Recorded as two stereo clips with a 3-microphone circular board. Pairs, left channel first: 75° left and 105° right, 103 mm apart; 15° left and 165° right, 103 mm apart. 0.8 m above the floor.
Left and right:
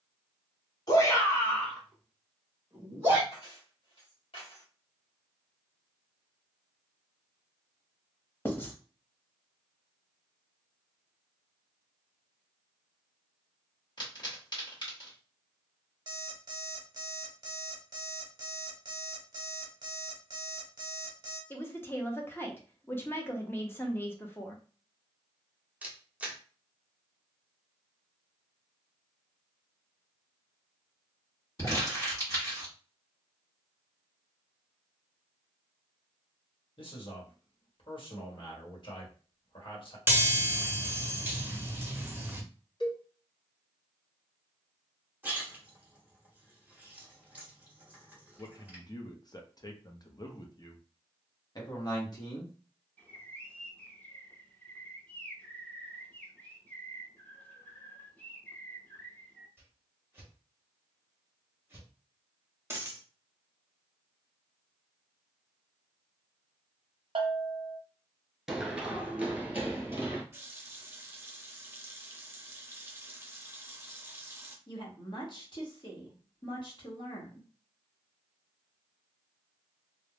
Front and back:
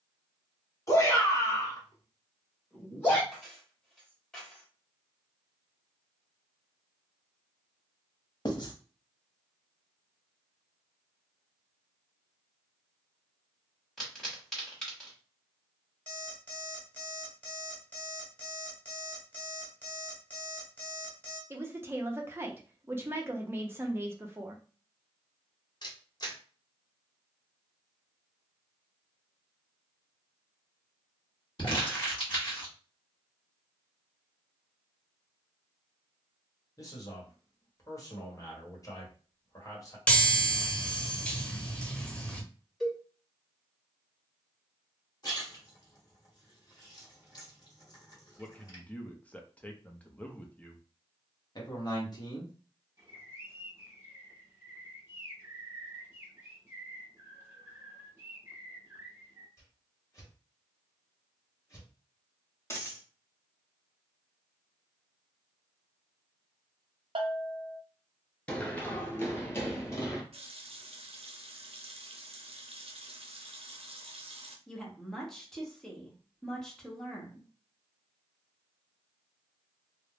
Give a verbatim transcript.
What? It was the tail of a kite, which Michael had made some days before. This is a personal matter which I perhaps ha- What can you do except take them to live with you? April nineteenth. You have much to see, much to learn.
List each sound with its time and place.
0.9 s a shout: 55° left, 1.1 m; by 3.2 s 55° right, 1.4 m
3.3 s keys jangling: 100° left, 1.3 m
8.4 s writing: 10° left, 0.7 m
14.0 s a pop: 105° left, 1.7 m
16.1 s an alarm clock: 60° right, 0.9 m
21.5 s a woman speaking: 135° left, 0.7 m
25.8 s a camera shutter: 30° right, 0.7 m
31.6 s crumpling: 20° left, 1.5 m
36.8 s a man speaking: 60° left, 1.1 m
40.1 s a chime: 55° right, 0.6 m
42.8 s a cowbell: 100° left, 1.6 m
45.2 s a splash: 30° right, 1.1 m
48.4 s a man speaking: 85° left, 0.5 m
51.5 s a man speaking: 45° left, 1.0 m
53.0 s a bird: 140° left, 0.8 m
59.6 s a whoosh: 40° right, 1.2 m
62.7 s a dropped coin: 45° right, 0.8 m
67.2 s a bell: 135° right, 0.5 m
68.5 s running footsteps: 30° right, 0.7 m; by 70.2 s 40° right, 1.4 m
70.3 s a running tap: 170° right, 0.6 m
74.7 s a woman speaking: 100° left, 1.1 m